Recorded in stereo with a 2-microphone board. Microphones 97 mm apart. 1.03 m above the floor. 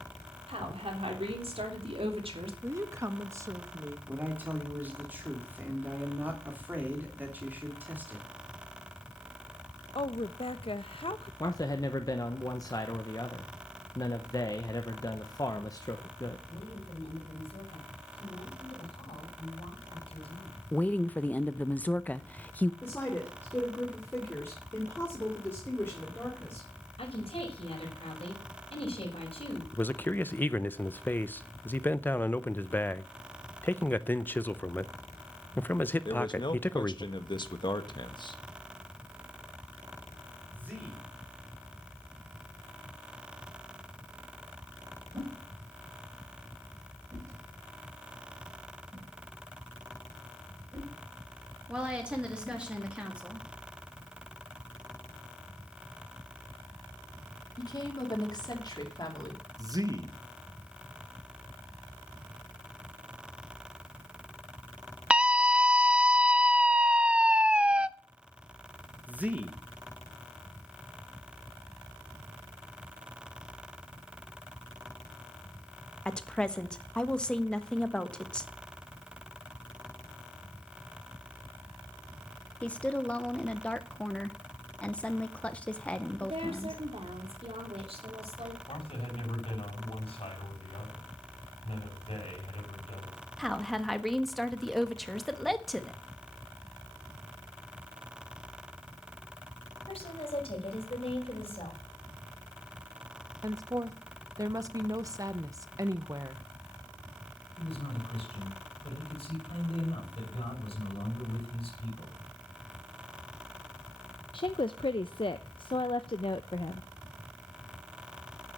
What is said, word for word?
How have Irene started the overtures? Will you come and serve me? What I tell you is the truth, and I am not afraid that you should test it. Oh, Rebecca, how could... Martha had never been on one side or the other. None of they had ever done the farm a stroke of good. Waiting for the end of the mazurka, he... Beside it stood a group of figures, impossible to distinguish in the darkness. I can take, he added proudly, any shape I choose. There was a curious eagerness in his face as he bent down and opened his bag, taking a thin chisel from it, and from his hip there pocket no he took a... There was no question of this with our tense. Z. While I attend the discussion in the council. He came of an eccentric family. Z. Z. At present, I will say nothing about it. He stood alone in a dark corner and suddenly clutched his head in both there hands. There are certain bounds beyond which the most slow... Martha had never been on one side or the other. None of they had ever done it. How had Irene started the overtures that led to them? Person as I take it is the name for the self. Henceforth, there must be no sadness anywhere. He was not a Christian, but he could see plainly enough that God was no longer with his people. Chink was pretty sick, so I left a note for him.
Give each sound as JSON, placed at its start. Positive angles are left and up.
{"t": 0.5, "sound": "a woman speaking", "side_deg": -80, "distance_m": 3.5}
{"t": 2.6, "sound": "a woman speaking", "side_deg": -30, "distance_m": 1.2}
{"t": 4.1, "sound": "a man speaking", "side_deg": -20, "distance_m": 3.0}
{"t": 9.9, "sound": "a woman speaking", "side_deg": 70, "distance_m": 0.7}
{"t": 11.4, "sound": "a man speaking", "side_deg": 40, "distance_m": 1.0}
{"t": 16.5, "sound": "a woman speaking", "side_deg": 75, "distance_m": 5.5}
{"t": 20.7, "sound": "a woman speaking", "side_deg": 15, "distance_m": 0.7}
{"t": 22.8, "sound": "a woman speaking", "side_deg": 25, "distance_m": 2.5}
{"t": 27.0, "sound": "a woman speaking", "side_deg": 75, "distance_m": 4.5}
{"t": 29.7, "sound": "a man speaking", "side_deg": 20, "distance_m": 0.6}
{"t": 36.0, "sound": "a man speaking", "side_deg": 50, "distance_m": 1.2}
{"t": 40.5, "sound": "a man speaking", "side_deg": -20, "distance_m": 5.0}
{"t": 45.1, "sound": "a whoosh", "side_deg": -35, "distance_m": 4.5}
{"t": 51.7, "sound": "a woman speaking", "side_deg": -10, "distance_m": 2.0}
{"t": 57.6, "sound": "a woman speaking", "side_deg": 45, "distance_m": 3.0}
{"t": 59.6, "sound": "a man speaking", "side_deg": -40, "distance_m": 1.1}
{"t": 65.1, "sound": "a scream", "side_deg": -10, "distance_m": 0.5}
{"t": 69.1, "sound": "a man speaking", "side_deg": -15, "distance_m": 1.4}
{"t": 76.0, "sound": "a woman speaking", "side_deg": 10, "distance_m": 1.2}
{"t": 82.6, "sound": "a woman speaking", "side_deg": 10, "distance_m": 0.8}
{"t": 86.2, "sound": "a woman speaking", "side_deg": -80, "distance_m": 3.0}
{"t": 88.7, "sound": "a man speaking", "side_deg": 75, "distance_m": 5.5}
{"t": 93.4, "sound": "a woman speaking", "side_deg": 0, "distance_m": 1.1}
{"t": 99.9, "sound": "a woman speaking", "side_deg": 75, "distance_m": 4.5}
{"t": 103.4, "sound": "a woman speaking", "side_deg": -35, "distance_m": 0.8}
{"t": 107.6, "sound": "a man speaking", "side_deg": 75, "distance_m": 5.5}
{"t": 114.3, "sound": "a woman speaking", "side_deg": 60, "distance_m": 0.5}